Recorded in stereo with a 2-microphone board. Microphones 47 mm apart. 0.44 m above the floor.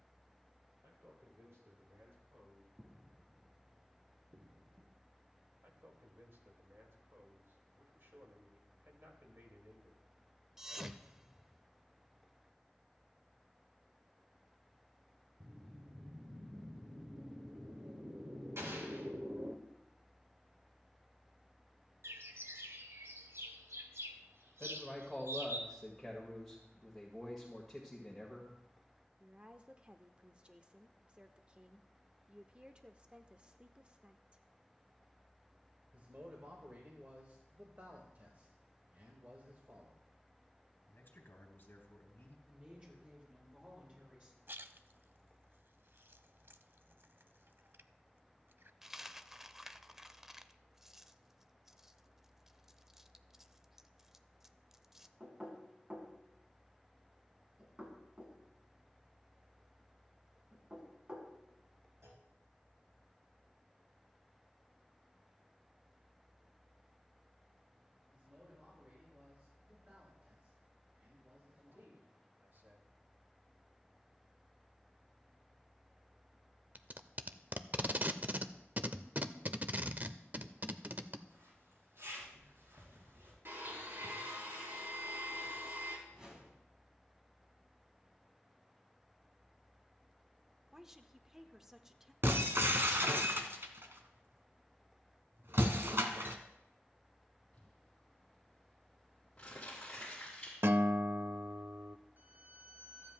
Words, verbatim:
I felt convinced that the man's clothes I felt convinced that the man's clothes with the shortening had not been made in England. That's what I call love, said Caderousse, with a voice more tipsy than ever. Your eyes look heavy, Prince Jason, observed the king. You appear to have spent a sleepless night. His mode of operating was the ballot test, and was as follows. An extra guard was therefore immediately... The major gave an involuntary... His mode of operating was the ballot test, and was as follows. Indeed, I said. Why should he pay her such attention?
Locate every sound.
0.8 s a man speaking: 65° right (ahead or behind), 8.5 m; by 2.7 s 50° right (ahead or behind), 9.5 m
2.8 s footsteps: 10° right (ahead or behind), 1.2 m; by 5.0 s 75° right (ahead or behind), 1.7 m
5.6 s a man speaking: 50° right (ahead or behind), 2.5 m
10.6 s a thud: 10° right (ahead or behind), 0.7 m
15.4 s a whoosh: 45° right (ahead or behind), 1.3 m
18.6 s an explosion: 65° right (ahead or behind), 2.5 m
22.0 s a bird: 65° right (ahead or behind), 1.2 m
24.6 s a man speaking: centre (ahead or behind), 2.0 m
29.2 s a woman speaking: 20° right (ahead or behind), 0.7 m
35.9 s a man speaking: 40° right (ahead or behind), 2.0 m
40.9 s a man speaking: 50° left (ahead or behind), 3 m
42.5 s a woman speaking: 25° right (ahead or behind), 6 m
44.5 s a splash: 50° right (ahead or behind), 0.6 m
48.8 s a dropped coin: 10° right (ahead or behind), 0.5 m
55.2 s knocking: 20° right (ahead or behind), 3 m
62.0 s a clunk: 70° right (ahead or behind), 5.5 m
68.1 s a man speaking: 30° right (ahead or behind), 7 m
71.6 s a man speaking: 45° right (ahead or behind), 2.5 m
76.8 s tape being pulled: 35° right (ahead or behind), 0.6 m
81.3 s a zipper: 70° right (ahead or behind), 6.5 m
83.5 s a blender: 50° right (ahead or behind), 3.5 m
86.1 s a whoosh: 20° right (ahead or behind), 3.5 m
90.7 s a woman speaking: 10° right (ahead or behind), 0.8 m
92.2 s breaking glass: 55° right (ahead or behind), 1.4 m
97.5 s crumpling: 25° left (ahead or behind), 6.5 m
100.6 s a guitar: 55° right (ahead or behind), 0.5 m
102.2 s a violin: 40° right (ahead or behind), 3 m